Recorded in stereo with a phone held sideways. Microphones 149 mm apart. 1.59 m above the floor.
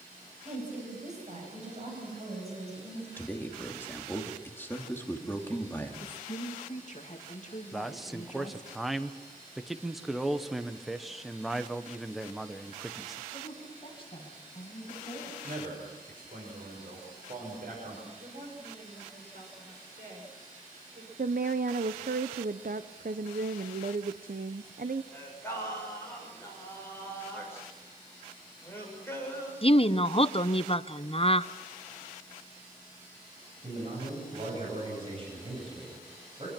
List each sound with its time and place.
0.5 s a woman speaking: 55° right (ahead or behind), 8.5 m; by 3.1 s 40° right (ahead or behind), 10.5 m
3.2 s a man speaking: 15° left (ahead or behind), 2.5 m
6.0 s a woman speaking: 55° left (ahead or behind), 2.5 m
7.7 s a man speaking: centre (ahead or behind), 1.1 m
13.3 s a woman speaking: 35° left (ahead or behind), 8.5 m
15.4 s a man speaking: 70° right (ahead or behind), 6.5 m
18.1 s a woman speaking: 85° right, 7 m
21.2 s a woman speaking: 70° right (ahead or behind), 0.7 m
25.1 s singing: 15° left (ahead or behind), 8 m
29.6 s a woman speaking: 40° left (ahead or behind), 0.6 m
33.6 s a man speaking: 35° right (ahead or behind), 9.5 m